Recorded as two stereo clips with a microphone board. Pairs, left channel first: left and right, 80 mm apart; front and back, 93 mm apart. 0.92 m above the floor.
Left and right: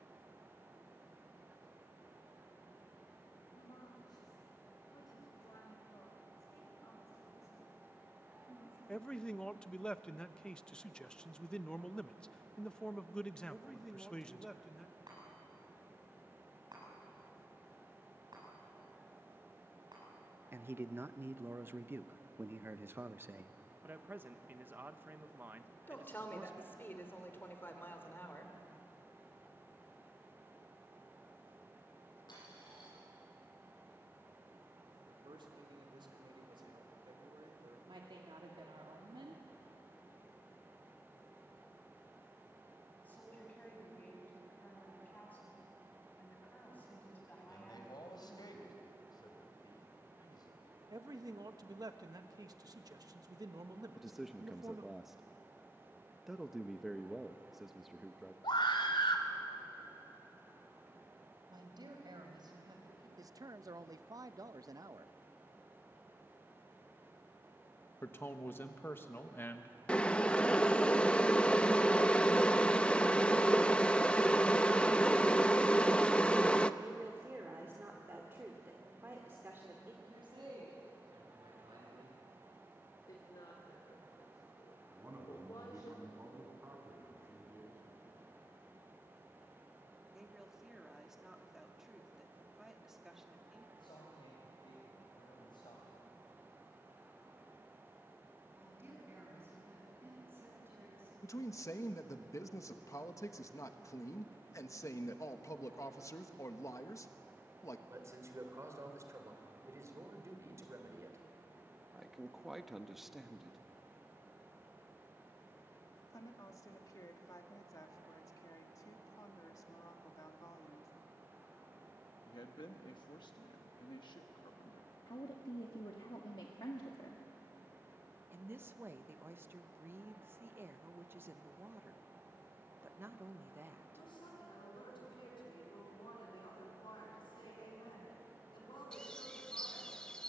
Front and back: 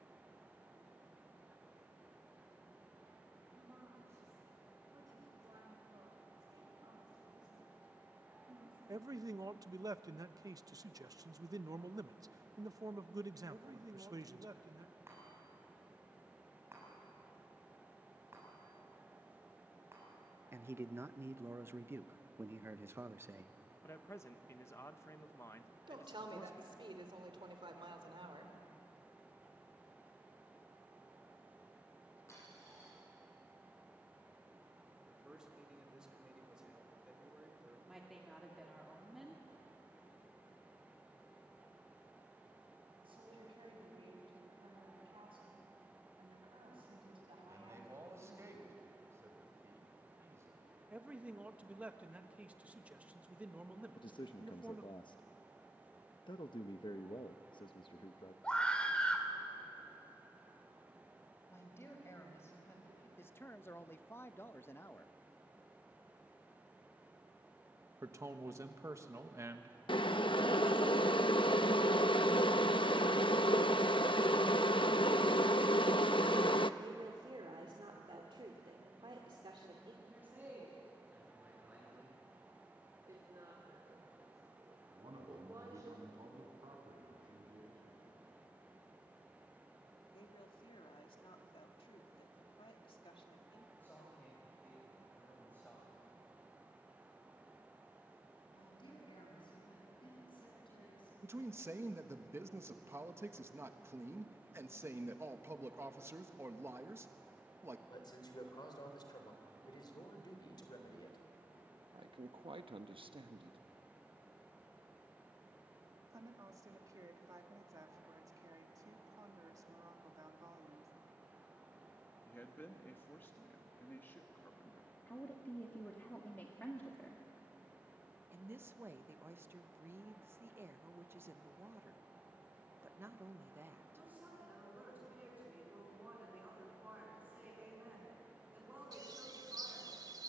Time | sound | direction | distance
3.5 | a woman speaking | 105° left | 3 m
8.9 | a man speaking | 160° left | 0.7 m
13.5 | a man speaking | straight behind | 1.0 m
15.1 | a chime | 120° right | 6.5 m
20.5 | a man speaking | 135° right | 0.7 m
23.8 | a man speaking | 40° right | 1.0 m
25.9 | a woman speaking | 150° left | 3 m
32.3 | a dropped coin | 60° left | 8.5 m
35.1 | a man speaking | 100° right | 3.5 m
37.9 | a woman speaking | 95° right | 2 m
43.0 | a woman speaking | 160° left | 7.5 m
47.5 | a man speaking | 120° left | 4 m
50.9 | a man speaking | 110° right | 1.3 m
54.0 | a man speaking | 5° right | 0.8 m
58.4 | a scream | 80° left | 3.5 m
61.5 | a woman speaking | 60° right | 4.5 m
63.2 | a man speaking | 60° right | 0.6 m
68.0 | a man speaking | 140° left | 1.2 m
69.9 | boiling | 15° left | 0.6 m
76.8 | a woman speaking | 150° right | 2 m
80.0 | a man speaking | 110° right | 9.5 m
83.1 | a woman speaking | 125° left | 2.5 m
84.9 | a man speaking | 150° right | 6 m
90.1 | a woman speaking | 5° right | 2 m
93.8 | a man speaking | 70° left | 4 m
98.5 | a woman speaking | 30° right | 8 m
101.2 | a man speaking | 125° left | 1.3 m
107.9 | a man speaking | 40° right | 3 m
111.9 | a man speaking | straight behind | 1.0 m
116.1 | a woman speaking | 130° left | 1.9 m
122.2 | a man speaking | 65° left | 1.1 m
125.1 | a woman speaking | 70° left | 1.6 m
128.3 | a woman speaking | 130° right | 0.8 m
134.0 | a woman speaking | 105° left | 7.5 m
138.9 | a bird | 165° left | 0.9 m